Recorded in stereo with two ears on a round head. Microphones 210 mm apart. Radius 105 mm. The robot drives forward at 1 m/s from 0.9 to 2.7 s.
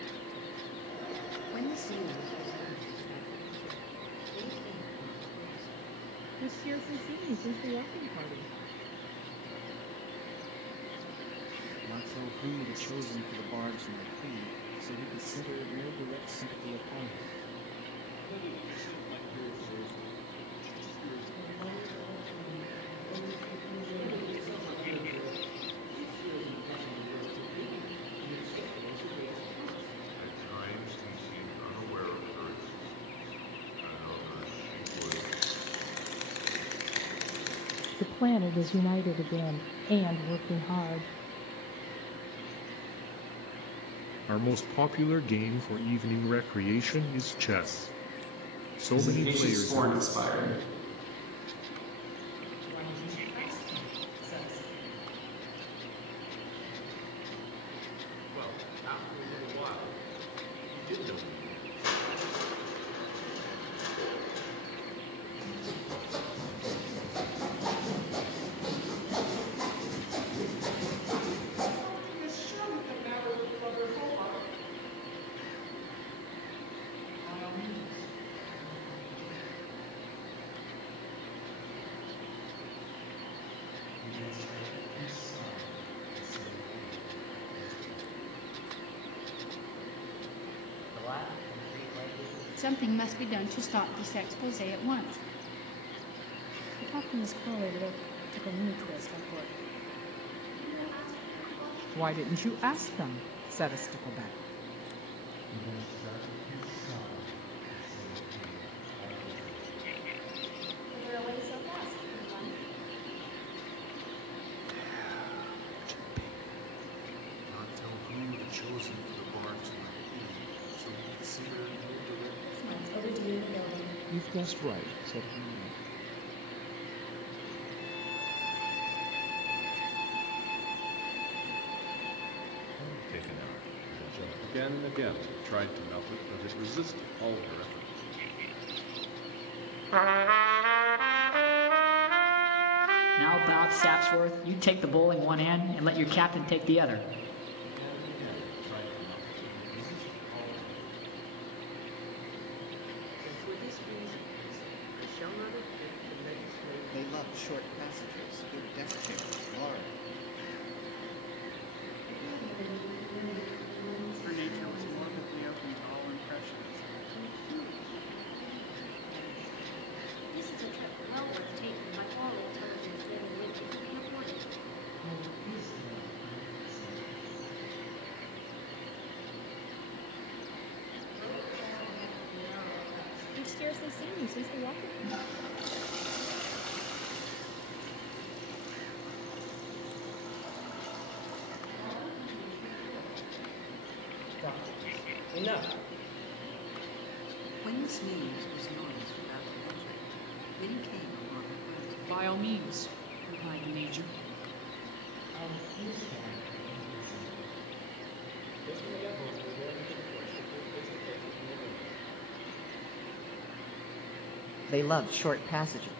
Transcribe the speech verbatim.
When the seals return to Staffordshire, they think of Louisa. Who scarcely seen since the welcome party. Not so who the chosen for the bards might be, so he could center no direct sympathy upon her. Lady, you seem quite irritated. Did you just lose it? It's not like you. At times he seemed unaware of her existence. At others she would... The planet is united again, and working hard. Our most popular game for evening recreation is chess. So it's many players sport inspired. Why didn't you ask him? Says Sophia. Well, after a little while, he did know the answer. Something is surely the matter with Brother Homer. By all means, go find him. He must have every sign of some pain and trouble. The Latin and Greek languages. Something must be done to stop this expose at once. The talk from Miss Corley took a new twist, I thought. Didn't you ask him about it? Why didn't you ask them? Said a stickleback. He must have every sign of some pain and trouble. Whither away so fast, pretty one? Not tell who the chosen for the bards might be, so he could center no direct... Smiles over to you in the building. You've guessed right, said Hermione. That'll take an hour, said Cho. Again and again they tried to melt it, but it resisted all their efforts. Now, Bob Sapsworth, you take the bowling one end and let your captain take the other. Again and again they tried to melt it, but it resisted all their efforts. And for this reason, he said, I shall not attempt to legislate. They loved short passages, good deck chairs, large. Her nature was morbidly open to all impressions, and foolish and beautiful at the same time. This is a trip well worth taking by all intelligent men and women who can afford it. How is there unnecessary? You've scarcely seen me since the welcome party. Doctors, enough. When this news was noised about the country, many came upon the cruise. By all means, replied the Major. How is there unnecessary? Just when we got home, we were given orders to appear face to face with the Illuminati. They loved short passages.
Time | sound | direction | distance
1.5 | a woman speaking | 50° left (ahead or behind) | 1.6 m
6.4 | a woman speaking | 40° right (ahead or behind) | 0.7 m
11.9 | a man speaking | 30° right (ahead or behind) | 0.9 m
18.2 | a man speaking | 45° left (ahead or behind) | 2.5 m
21.4 | a woman speaking | 25° left (ahead or behind) | 4 m
23.9 | a man speaking | 70° right (ahead or behind) | 3 m
30.2 | a man speaking | 80° left | 4 m
34.9 | a finger snap | 75° left (ahead or behind) | 5.5 m
38.0 | a woman speaking | 15° left (ahead or behind) | 0.6 m
44.3 | a man speaking | 45° left (ahead or behind) | 0.7 m
49.0 | a man speaking | 15° right (ahead or behind) | 8.5 m
52.7 | a woman speaking | 40° left (ahead or behind) | 5.5 m
58.3 | a man speaking | 60° right (ahead or behind) | 3 m
61.8 | crushing | 55° left (ahead or behind) | 3.5 m
65.4 | sawing | centre (ahead or behind) | 8 m
71.8 | a woman speaking | 30° right (ahead or behind) | 8 m
77.2 | a woman speaking | 5° left (ahead or behind) | 6.5 m
84.0 | a man speaking | 40° left (ahead or behind) | 6.5 m
91.0 | a man speaking | 10° left (ahead or behind) | 4 m
92.6 | a woman speaking | 35° left (ahead or behind) | 1.5 m
96.8 | a woman speaking | 15° right (ahead or behind) | 1.5 m
100.5 | a woman speaking | 50° right (ahead or behind) | 4.5 m
102.0 | a woman speaking | 10° right (ahead or behind) | 0.5 m
105.5 | a man speaking | 15° right (ahead or behind) | 4 m
110.9 | a woman speaking | 10° right (ahead or behind) | 4.5 m
114.7 | whispering | 50° right (ahead or behind) | 0.6 m
117.5 | a man speaking | 70° right (ahead or behind) | 2 m
122.5 | a woman speaking | 40° left (ahead or behind) | 3.5 m
124.1 | a woman speaking | 25° right (ahead or behind) | 0.7 m
127.8 | a violin | 35° left (ahead or behind) | 7 m
132.8 | a man speaking | 35° left (ahead or behind) | 3 m
134.4 | a man speaking | 55° right (ahead or behind) | 1.6 m
139.9 | a trumpet | 50° right (ahead or behind) | 0.9 m
143.2 | a man speaking | 55° left (ahead or behind) | 1.6 m
147.7 | a man speaking | 80° left | 5 m
153.2 | a woman speaking | 50° right (ahead or behind) | 2 m
156.9 | a man speaking | 35° left (ahead or behind) | 1.5 m
158.9 | a camera shutter | 25° right (ahead or behind) | 2.5 m
162.1 | a woman speaking | 40° left (ahead or behind) | 6.5 m
164.2 | a man speaking | 55° left (ahead or behind) | 1.2 m
167.1 | a woman speaking | 60° left (ahead or behind) | 2 m
170.3 | a woman speaking | 70° left (ahead or behind) | 2.5 m
175.0 | a woman speaking | 15° left (ahead or behind) | 8 m
181.1 | a woman speaking | 55° left (ahead or behind) | 6 m
183.4 | a woman speaking | 25° left (ahead or behind) | 0.6 m
185.0 | a toilet flushing | 5° left (ahead or behind) | 5 m
191.7 | a woman speaking | 25° right (ahead or behind) | 9.5 m
194.4 | a man speaking | 30° left (ahead or behind) | 3 m
197.6 | a woman speaking | 70° left (ahead or behind) | 2.5 m
202.0 | a woman speaking | 65° right (ahead or behind) | 1.6 m
205.3 | a woman speaking | 5° right (ahead or behind) | 6 m
208.7 | a man speaking | centre (ahead or behind) | 3 m
214.7 | a man speaking | 5° left (ahead or behind) | 0.7 m